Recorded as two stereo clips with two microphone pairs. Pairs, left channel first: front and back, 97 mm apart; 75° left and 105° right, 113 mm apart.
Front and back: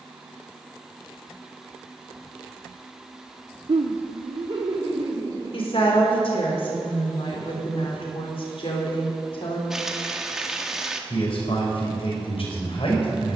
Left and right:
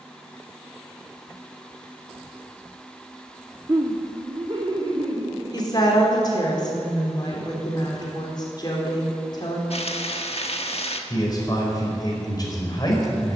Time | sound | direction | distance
3.7 | laughter | 170° right | 0.8 m
5.5 | a woman speaking | 20° left | 4.5 m
9.7 | frying | 95° left | 1.3 m
11.1 | a man speaking | 20° left | 4.5 m